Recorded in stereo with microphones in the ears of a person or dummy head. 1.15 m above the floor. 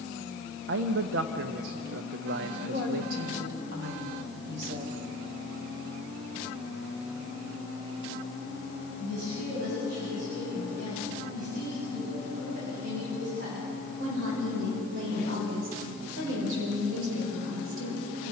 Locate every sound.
0.7 s a man speaking: 70° right (ahead or behind), 0.9 m
2.4 s a woman speaking: 65° right (ahead or behind), 4.5 m
9.0 s a woman speaking: 60° right (ahead or behind), 8.5 m
14.0 s a woman speaking: 80° right, 5 m